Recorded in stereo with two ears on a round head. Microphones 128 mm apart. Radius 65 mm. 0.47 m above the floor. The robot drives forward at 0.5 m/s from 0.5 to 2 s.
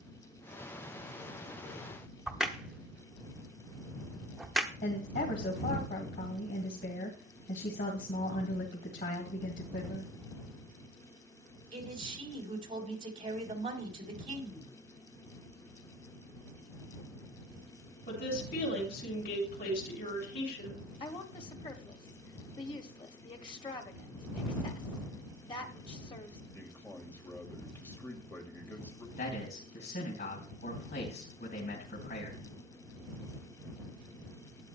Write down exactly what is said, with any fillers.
And it's ever so far, cried Polly in despair, as she saw the small underlip of the child begin to quiver. It is she who told me to carry the money to the king. But this feeling soon gave place to irritation. I want the superfluous, the useless, the extravagant, excess, that which serves. He inclines rather to street fighting against. That is, the synagogue, or place where they met for prayer.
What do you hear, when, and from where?
2.3 s a crack: 5° right (ahead or behind), 0.9 m
4.8 s a woman speaking: 65° left (ahead or behind), 2.5 m
11.7 s a man speaking: 40° right (ahead or behind), 3 m
18.1 s a woman speaking: 75° left (ahead or behind), 3.5 m
21.0 s a woman speaking: 35° left (ahead or behind), 1.1 m
26.5 s a man speaking: 15° left (ahead or behind), 1.9 m
29.2 s a man speaking: 70° left (ahead or behind), 3.5 m